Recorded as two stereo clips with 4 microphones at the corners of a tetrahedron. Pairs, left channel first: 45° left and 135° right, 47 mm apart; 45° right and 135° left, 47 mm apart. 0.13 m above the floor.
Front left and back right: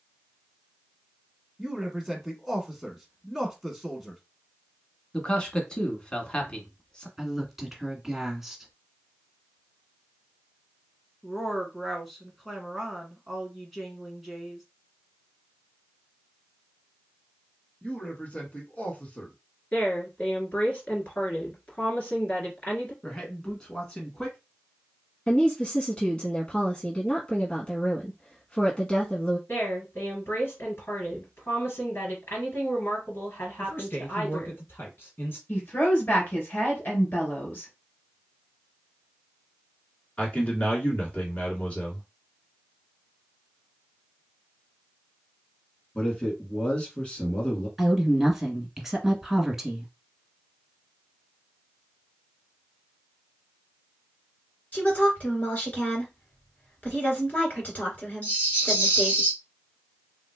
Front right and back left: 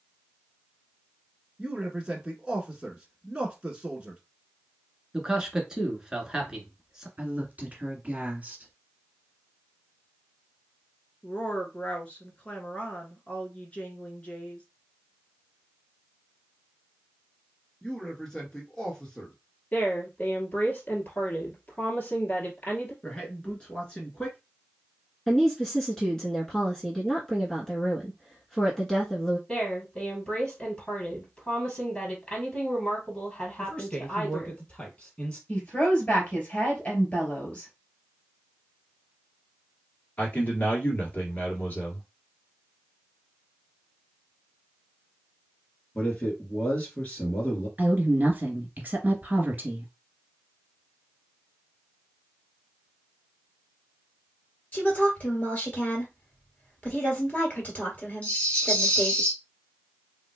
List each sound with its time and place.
1.6 s a man speaking: 135° left, 1.0 m
5.1 s a man speaking: 80° left, 1.1 m
7.2 s a woman speaking: 140° left, 1.7 m
11.2 s a woman speaking: 45° right, 1.3 m
17.8 s a man speaking: 25° left, 1.6 m
19.7 s a woman speaking: 5° right, 1.9 m
23.0 s a man speaking: 5° right, 1.1 m
25.3 s a woman speaking: 20° left, 1.1 m
29.5 s a woman speaking: 15° left, 2.5 m
33.6 s a man speaking: 15° left, 2.5 m
35.5 s a woman speaking: 5° left, 2.5 m
40.2 s a man speaking: 5° right, 2 m
46.0 s a man speaking: 5° right, 1.6 m
47.8 s a woman speaking: 145° left, 1.2 m
54.7 s a woman speaking: straight ahead, 2.5 m
58.2 s a rattle: 5° left, 2.5 m